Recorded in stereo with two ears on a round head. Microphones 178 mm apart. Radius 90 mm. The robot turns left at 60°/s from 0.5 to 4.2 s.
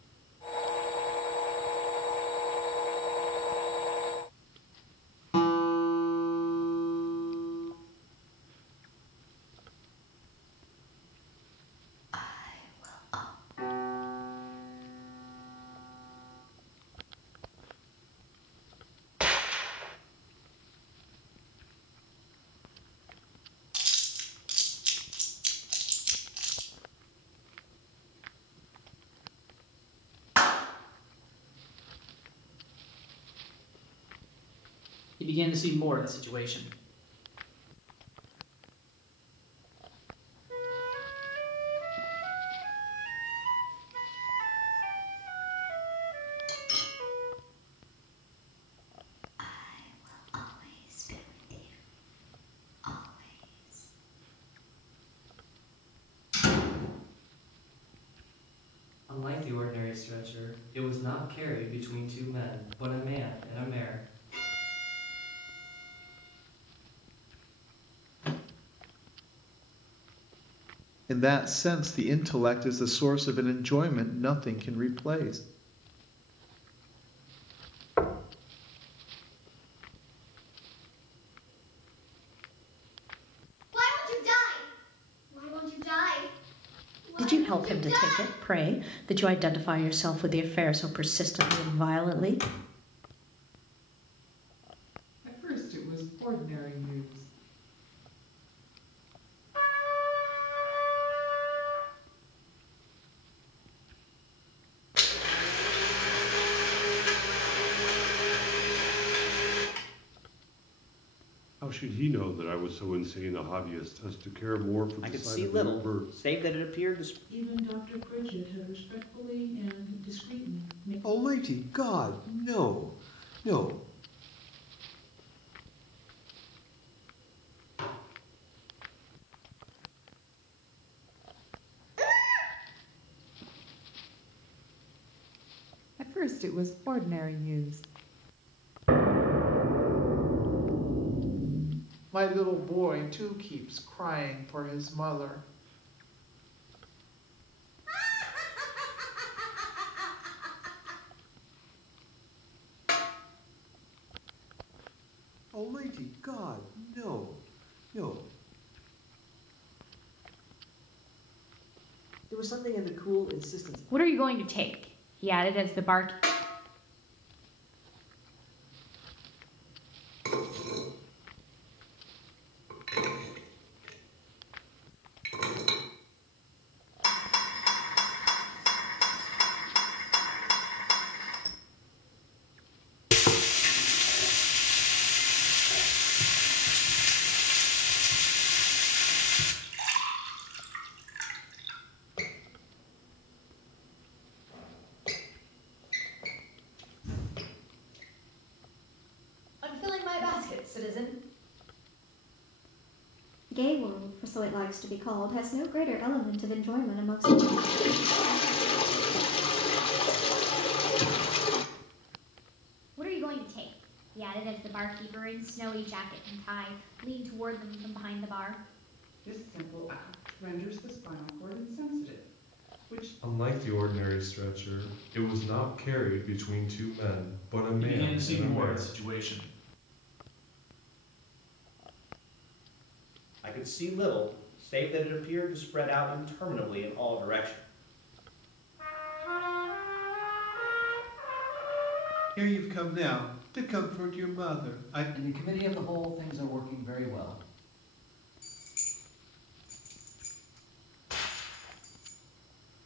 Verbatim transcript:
He began to see more of the situation. Unlike the ordinary stretcher, it was not carried between two men, but a man and a mare. In that sense, the intellect is the source of an enjoyment nothing can replace. Why won't you die? Why won't you die? Did you help him to take it, pray, that you identify yourself with the affair so persistently and violently? At first it was ordinary news. How should he know that I was so insane a hobbyist as to care more for the I could sight see of little, river? Save that it appeared to... Even Doctor Pridgett had respectfully and discreetly... Make Almighty God, no, no. At first it was ordinary news. My little boy, too, keeps crying for his mother. Almighty God, no, no. There was something in the cool insistence. What are you going to take? He added as the bark... Citizen. The gay world, for so it likes to be called, has no greater element of enjoyment amongst What are you going to take? He added as the barkeeper in snowy jacket and tie leaned toward them from behind the bar. This simple act renders the spinal cord insensitive, which... Unlike the ordinary stretcher, it was not carried between two men, but a man and a mare. He began to see more of the situation. I could see little, save that it appeared to spread out interminably in all directions. Here you've come now, to comfort your mother. I... In the committee of the whole, things are working very well.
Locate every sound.
5.3 s a guitar: 30° left (ahead or behind), 2.5 m
12.1 s whispering: 15° left (ahead or behind), 2.5 m
13.6 s a piano: 70° left (ahead or behind), 3.5 m
19.2 s a gunshot: 5° right (ahead or behind), 0.6 m
23.7 s chewing: 5° right (ahead or behind), 1.5 m
30.4 s a clap: 10° right (ahead or behind), 3 m
35.2 s a man speaking: 20° left (ahead or behind), 1.6 m
40.5 s a flute: 40° right (ahead or behind), 0.6 m
46.5 s cutlery clinking: 50° left (ahead or behind), 1.8 m
49.4 s whispering: 70° left (ahead or behind), 4.5 m
56.3 s a door slam: 50° left (ahead or behind), 4 m
59.1 s a man speaking: 25° left (ahead or behind), 4.5 m
64.3 s a violin: 35° left (ahead or behind), 3.5 m
68.2 s a microwave: 10° left (ahead or behind), 0.6 m
71.1 s a man speaking: centre (ahead or behind), 0.6 m
78.0 s knocking: 10° left (ahead or behind), 0.9 m
83.7 s a shout: 60° left (ahead or behind), 3 m
87.2 s a woman speaking: 5° right (ahead or behind), 0.8 m
91.4 s a cupboard door: 35° left (ahead or behind), 0.8 m
95.2 s a woman speaking: 70° left (ahead or behind), 3.5 m
99.5 s a trumpet: 30° left (ahead or behind), 4 m
105.0 s a blender: 50° left (ahead or behind), 2.5 m
109.8 s a snare drum: 10° left (ahead or behind), 1.4 m
111.6 s a man speaking: 5° right (ahead or behind), 0.7 m
115.0 s a man speaking: 35° left (ahead or behind), 0.9 m
117.3 s a woman speaking: 65° left (ahead or behind), 4.5 m
121.0 s a man speaking: 20° left (ahead or behind), 0.8 m
127.8 s dishes clattering: 40° left (ahead or behind), 1.7 m
132.0 s a baby crying: 45° right (ahead or behind), 1.8 m
136.0 s a woman speaking: 10° right (ahead or behind), 0.7 m
138.9 s an explosion: 55° right (ahead or behind), 1.4 m
142.1 s a woman speaking: 5° right (ahead or behind), 1.6 m
147.9 s laughter: 5° right (ahead or behind), 3 m
152.9 s a snare drum: 45° left (ahead or behind), 1.5 m
155.5 s a man speaking: 15° right (ahead or behind), 0.9 m
162.3 s a man speaking: 20° left (ahead or behind), 1.4 m
163.9 s a woman speaking: 10° left (ahead or behind), 0.6 m
166.2 s a snare drum: 45° left (ahead or behind), 3 m
170.2 s dishes clattering: 50° right (ahead or behind), 1.4 m
177.0 s a rattle: 30° left (ahead or behind), 2 m
181.4 s a squeak: 10° right (ahead or behind), 0.6 m
183.1 s frying: 40° left (ahead or behind), 0.9 m
189.6 s a splash: 50° right (ahead or behind), 1.6 m
192.2 s a squeak: 25° left (ahead or behind), 1.7 m
197.0 s an explosion: 70° left (ahead or behind), 3.5 m
199.6 s a woman speaking: 25° right (ahead or behind), 3 m
203.5 s a woman speaking: 25° left (ahead or behind), 0.8 m
207.2 s a toilet flushing: 25° left (ahead or behind), 0.5 m
213.0 s a woman speaking: 10° right (ahead or behind), 1.0 m
219.2 s a woman speaking: 30° left (ahead or behind), 3 m
223.2 s a man speaking: 65° left (ahead or behind), 2.5 m
227.8 s a man speaking: 30° left (ahead or behind), 4 m
233.4 s a man speaking: 45° left (ahead or behind), 2.5 m
238.8 s a trumpet: 30° left (ahead or behind), 4 m
242.4 s a man speaking: centre (ahead or behind), 2.5 m
245.1 s a man speaking: 30° left (ahead or behind), 3.5 m
248.4 s keys jangling: 50° left (ahead or behind), 2.0 m
251.1 s a gunshot: 70° left (ahead or behind), 1.1 m